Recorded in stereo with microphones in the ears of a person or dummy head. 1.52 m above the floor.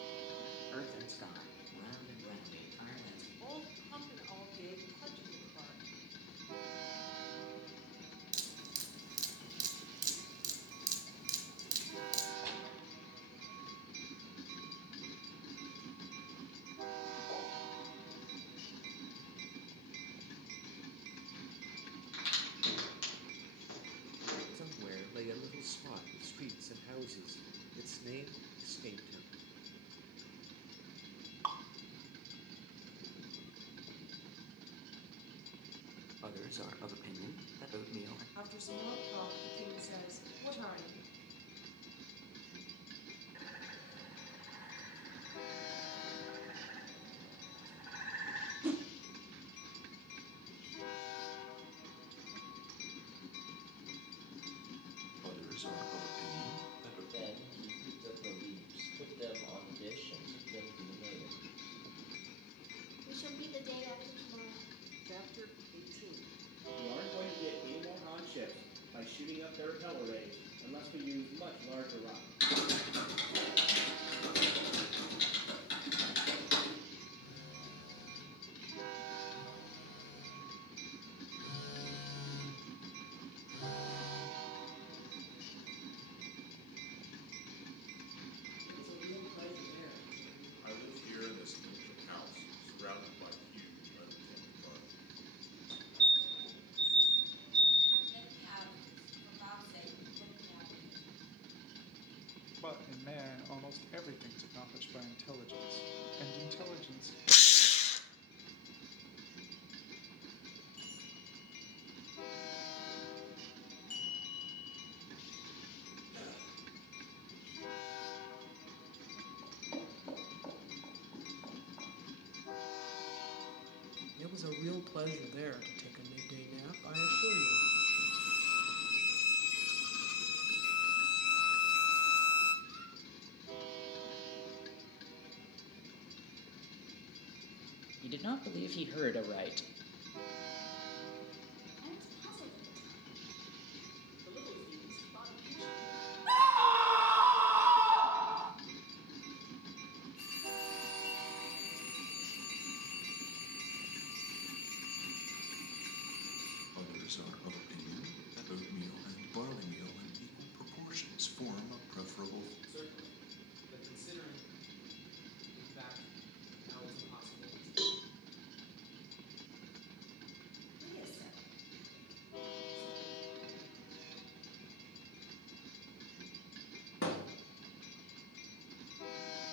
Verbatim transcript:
Earth and sky, round and round the entire landscape. All pumping, all big, punching in the park. Somewhere lay a little spot with streets and houses. Its name escaped him. Others are of opinion that oatmeal. After some more talk, the king says, "What are you?" Others are of opinion that oatmeal. Then he picked up the leaves, put them on the dish, and took them to the maiden. We shall meet the day after tomorrow. Chapter eighteen. We aren't going to get any more Han ships by shooting up their repeller rays unless we use much larger rockets. It's a real pleasure there. I live here in this ancient house, surrounded by huge unattended gardens. But in man, almost everything's accomplished by intelligence, and intelligence... It was a real pleasure there to take a midday nap, I assure you. He did not believe he heard aright. I was puzzled at the time. The little things thought of you. Others are of opinion that oatmeal and barley meal in equal proportions form a preferable. Certainly, but considering, in fact, how it's possible. Wait a second.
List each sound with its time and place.
0.7 s a man speaking: 5° right (ahead or behind), 1.1 m; by 3.3 s 45° left (ahead or behind), 2 m
3.4 s a woman speaking: 5° right (ahead or behind), 1.3 m
8.3 s dripping: 15° right (ahead or behind), 1.1 m
12.4 s a gunshot: 10° right (ahead or behind), 1.3 m
17.3 s a pop: 80° left, 5 m
22.1 s a crack: 85° left, 5.5 m
24.5 s a man speaking: 45° right (ahead or behind), 0.6 m
31.4 s dripping: 10° right (ahead or behind), 0.8 m
36.2 s a man speaking: 25° right (ahead or behind), 0.7 m
38.4 s a woman speaking: 85° left, 2 m
43.4 s a bird: 5° right (ahead or behind), 1.2 m
48.6 s a whoosh: 15° right (ahead or behind), 0.7 m
55.2 s a man speaking: 5° right (ahead or behind), 1.1 m
57.1 s a man speaking: centre (ahead or behind), 1.6 m
63.1 s a woman speaking: 25° left (ahead or behind), 1.8 m
65.0 s a man speaking: 25° right (ahead or behind), 0.7 m
66.8 s a man speaking: 30° right (ahead or behind), 1.7 m
72.4 s typing on a keyboard: 70° left (ahead or behind), 4.5 m
77.2 s a phone buzzing: 65° left (ahead or behind), 2.5 m
88.6 s a woman speaking: 55° left (ahead or behind), 3 m
90.6 s a man speaking: 60° left (ahead or behind), 1.5 m
95.7 s a fire alarm: 20° left (ahead or behind), 3 m
98.1 s a woman speaking: 85° left, 5.5 m
102.6 s a man speaking: 15° left (ahead or behind), 0.9 m
107.3 s a drill: 40° left (ahead or behind), 0.5 m
110.8 s a chime: 85° left, 3 m
116.1 s a gasp: 40° left (ahead or behind), 4.5 m
119.4 s knocking: 10° left (ahead or behind), 3.5 m
124.2 s a woman speaking: 60° right (ahead or behind), 0.6 m
126.9 s a violin: 85° left, 1.0 m
132.7 s a squeak: 70° left (ahead or behind), 2.5 m
138.0 s a man speaking: 35° left (ahead or behind), 0.7 m
141.8 s a woman speaking: 30° left (ahead or behind), 3 m
144.2 s a man speaking: 30° left (ahead or behind), 4 m
146.3 s a scream: 10° right (ahead or behind), 1.0 m
150.2 s a phone ringing: 50° left (ahead or behind), 2.5 m
156.8 s a man speaking: 75° left (ahead or behind), 1.3 m
162.7 s a man speaking: 30° left (ahead or behind), 4.5 m
167.8 s a cowbell: 5° left (ahead or behind), 1.4 m
170.8 s a woman speaking: 35° left (ahead or behind), 2.5 m
177.0 s a thud: 55° left (ahead or behind), 1.8 m